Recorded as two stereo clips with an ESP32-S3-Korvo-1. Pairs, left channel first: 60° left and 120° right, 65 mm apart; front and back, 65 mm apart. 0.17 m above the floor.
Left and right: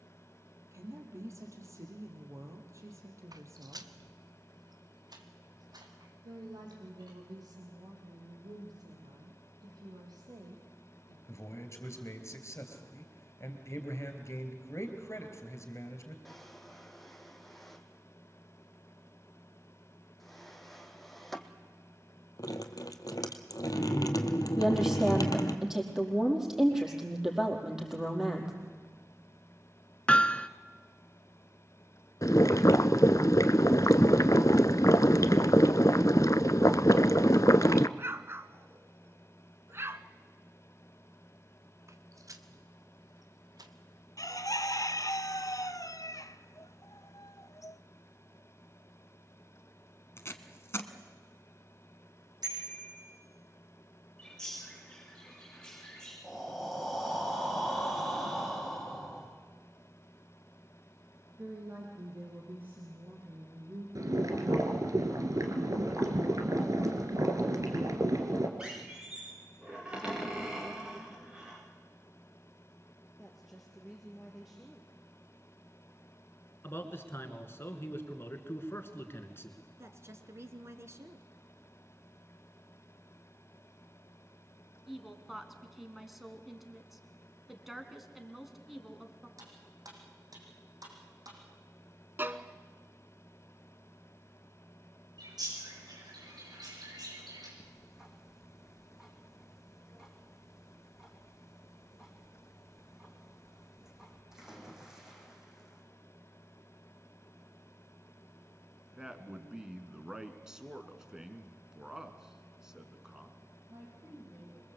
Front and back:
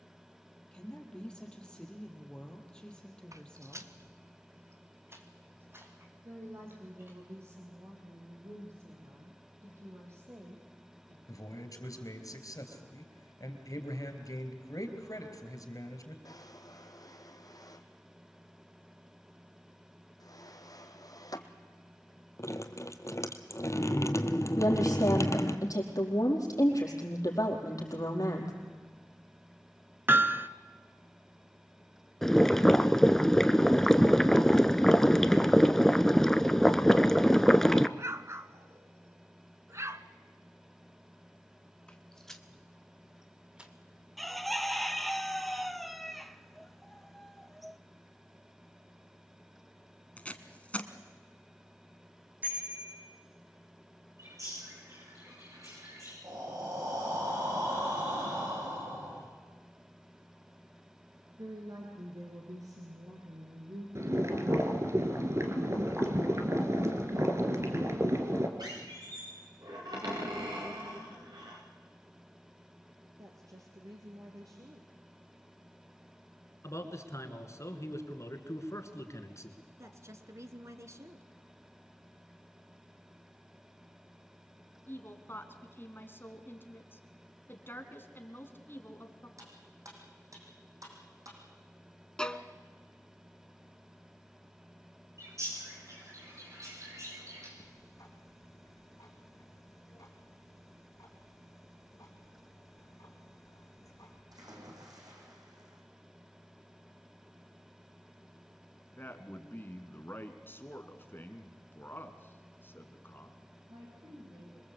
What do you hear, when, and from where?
0.7 s a woman speaking: 80° right, 4 m
3.3 s footsteps: 145° right, 1.3 m; by 7.2 s 125° right, 7 m
6.2 s a woman speaking: 135° right, 6 m
11.3 s a man speaking: 20° left, 3.5 m
16.2 s a drawer: 30° right, 1.7 m
22.4 s dripping: 40° left, 1.3 m
24.6 s a woman speaking: 35° right, 5 m
30.1 s hammering: 130° left, 0.8 m
32.2 s boiling: 80° left, 0.6 m
38.0 s an explosion: 155° right, 1.0 m
41.9 s footsteps: 80° right, 1.8 m; by 44.1 s 110° right, 2.5 m
44.2 s a bird: 85° left, 0.7 m
50.2 s tape being pulled: 55° left, 1.3 m
52.4 s a bicycle bell: 115° right, 6.5 m
54.2 s a bird: 140° left, 8.5 m
56.2 s breathing: 150° left, 9.5 m
61.4 s a woman speaking: 175° right, 3 m
64.0 s boiling: 145° right, 2.5 m
68.6 s a squeak: 165° left, 6.5 m
73.2 s a woman speaking: 150° left, 3 m
76.6 s a man speaking: 20° left, 2.5 m
79.8 s a woman speaking: 155° right, 1.8 m
84.9 s a woman speaking: 35° right, 2 m
89.4 s cutlery clinking: 145° right, 5.5 m
92.2 s a violin: 75° right, 1.1 m
95.2 s a bird: 140° right, 9.5 m
97.6 s ticking: 40° right, 4.5 m
104.3 s a splash: 160° left, 5 m
109.0 s a man speaking: 45° right, 1.9 m
113.7 s a woman speaking: 170° right, 8.5 m